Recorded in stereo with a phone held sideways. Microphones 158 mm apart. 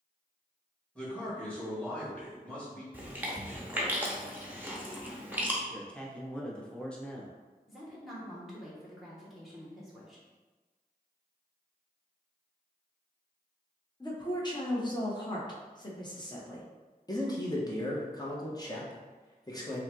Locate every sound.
0.9 s a man speaking: 5° left (ahead or behind), 1.8 m
2.9 s chewing: 10° right (ahead or behind), 0.7 m
5.7 s a man speaking: 5° left (ahead or behind), 0.8 m
7.7 s a woman speaking: centre (ahead or behind), 1.0 m
14.0 s a woman speaking: 30° left (ahead or behind), 0.9 m
17.1 s a man speaking: 25° left (ahead or behind), 0.8 m